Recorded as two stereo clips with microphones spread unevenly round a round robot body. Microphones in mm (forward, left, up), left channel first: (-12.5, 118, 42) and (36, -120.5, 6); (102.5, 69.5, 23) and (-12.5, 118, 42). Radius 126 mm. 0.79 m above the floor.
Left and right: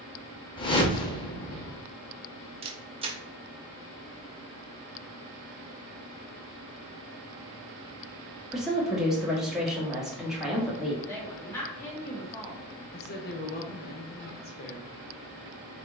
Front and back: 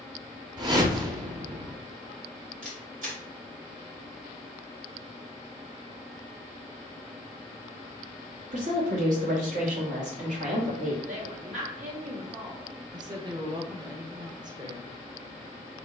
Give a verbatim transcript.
Priscilla produced the registration list and triumphantly, "They were not in uniform." I said they were welcome to anything in Pittsburgh.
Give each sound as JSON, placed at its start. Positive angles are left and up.
{"t": 0.6, "sound": "a whoosh", "azimuth_deg": 150, "distance_m": 0.5}
{"t": 2.6, "sound": "a camera shutter", "azimuth_deg": -150, "distance_m": 0.5}
{"t": 8.5, "sound": "a woman speaking", "azimuth_deg": -165, "distance_m": 1.1}
{"t": 11.0, "sound": "a woman speaking", "azimuth_deg": -175, "distance_m": 1.1}
{"t": 12.9, "sound": "a woman speaking", "azimuth_deg": 115, "distance_m": 0.7}